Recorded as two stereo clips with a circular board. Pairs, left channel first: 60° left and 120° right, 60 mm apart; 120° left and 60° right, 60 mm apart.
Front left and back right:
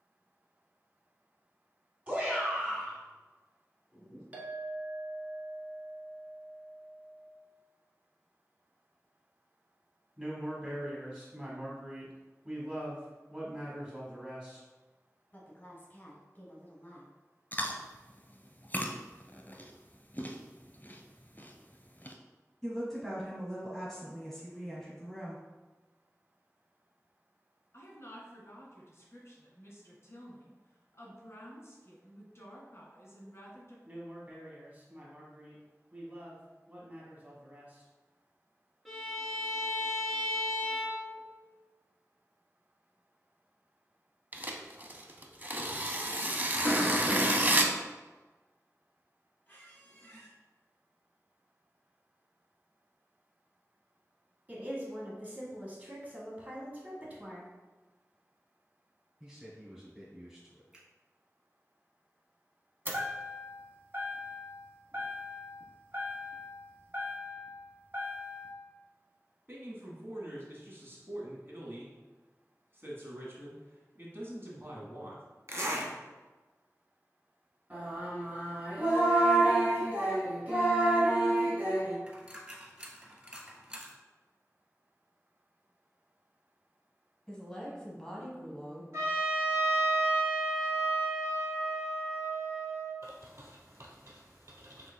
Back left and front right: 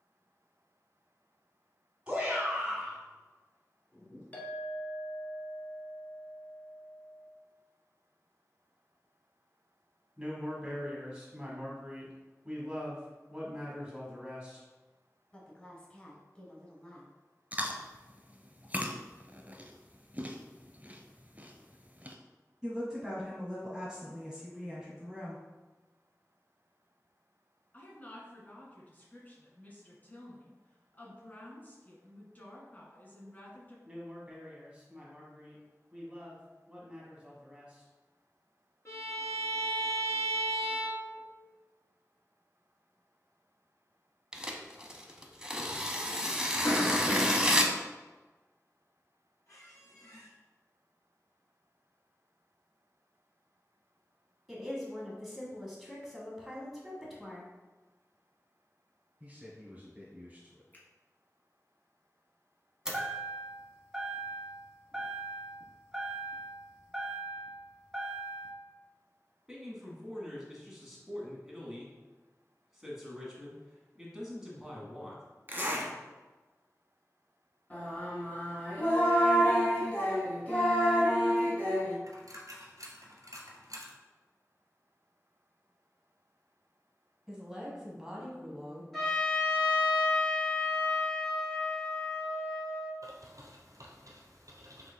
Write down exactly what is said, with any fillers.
No more barriers, my Marguerite. We love what matters all the rest. But the glass cat gave a little laugh. He looked about him a little absently as he re-entered the room. I have not forgot your description of Mister Tilney. A brown skin with dark eyes and rather dark... No more barriers, my Marguerite. We love what matters all the rest. It is one of the simplest tricks of a pilot's repertoire. He said he was a bit used to it. Begging from foreigners is just a sport in Italy, said Sir Richmond. It doesn't imply a want. His legs and body grew long.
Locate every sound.
2.1 s a shout: 105° right, 1.5 m; by 4.2 s 125° left, 1.7 m
4.3 s a clink: straight behind, 1.2 m
10.2 s a man speaking: 115° right, 1.4 m
15.3 s a woman speaking: 70° left, 1.2 m
17.5 s chewing: straight ahead, 0.5 m
22.6 s a woman speaking: 10° right, 1.6 m
27.7 s a woman speaking: 75° left, 1.9 m
33.9 s a man speaking: 110° right, 1.1 m
38.9 s a violin: 145° left, 1.4 m
44.3 s tearing paper: 130° right, 0.5 m
46.6 s a cough: 125° left, 2.0 m
49.5 s a squeak: 115° left, 1.4 m
54.5 s a woman speaking: 150° right, 1.3 m
59.2 s a man speaking: 50° right, 1.8 m
60.7 s a finger snap: 160° left, 1.3 m
62.9 s a chime: 135° right, 0.7 m
69.5 s a man speaking: 140° right, 1.3 m
75.5 s a zipper: 110° right, 0.9 m
77.7 s singing: straight behind, 1.9 m
82.1 s a dropped coin: 55° right, 0.9 m
87.3 s a woman speaking: 5° left, 1.1 m
88.9 s a trumpet: 155° right, 1.5 m
93.0 s a bird: 80° right, 1.1 m